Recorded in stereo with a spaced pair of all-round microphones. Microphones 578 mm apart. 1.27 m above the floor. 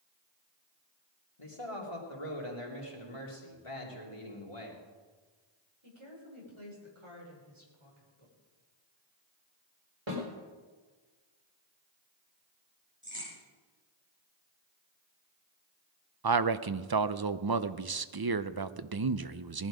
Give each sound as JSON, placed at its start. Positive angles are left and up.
{"t": 1.4, "sound": "a man speaking", "side_deg": 70, "distance_m": 2.5}
{"t": 5.8, "sound": "a woman speaking", "side_deg": -60, "distance_m": 5.0}
{"t": 10.1, "sound": "a snare drum", "side_deg": -75, "distance_m": 4.0}
{"t": 13.0, "sound": "a crack", "side_deg": -65, "distance_m": 7.5}
{"t": 16.2, "sound": "a man speaking", "side_deg": -45, "distance_m": 0.6}